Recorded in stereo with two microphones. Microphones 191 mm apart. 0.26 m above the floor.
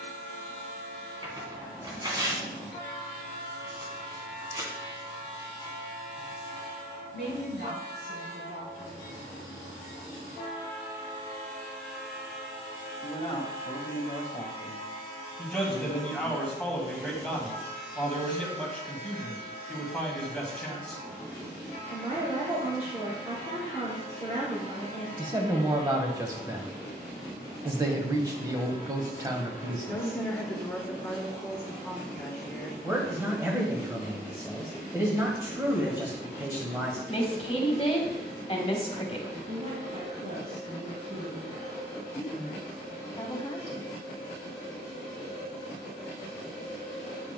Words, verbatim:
Bem-vindo à Sociedade. You went out, closing the door softly. He judged that in the hours following a great battle, while there was yet much confusion, he would find his best chance. On my arrival on the shore, I found Hans surrounded by enemies. He said no more about it just then, as they had reached the old ghost town of Lucis. No, you better have the door for part of the clothes and coffee, Missionary. Work is not everything, Cornelius says. It is not true that justification lies. Miss Katie did, and Miss Cricket. You weren't quite close to me, too. Double hunting.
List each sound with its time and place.
1.2 s tearing paper: 20° right (ahead or behind), 1.7 m
7.1 s a woman speaking: 60° right (ahead or behind), 3.5 m
13.0 s a man speaking: 30° left (ahead or behind), 1.1 m
15.4 s a man speaking: 5° left (ahead or behind), 1.9 m
21.9 s a woman speaking: 40° right (ahead or behind), 3 m
25.2 s a man speaking: 20° right (ahead or behind), 1.0 m
29.9 s a woman speaking: 10° left (ahead or behind), 2.5 m
32.8 s a man speaking: 15° right (ahead or behind), 1.4 m
37.1 s a woman speaking: 30° left (ahead or behind), 1.3 m
39.5 s a woman speaking: 55° right (ahead or behind), 2.5 m
42.1 s a woman speaking: 25° left (ahead or behind), 2.0 m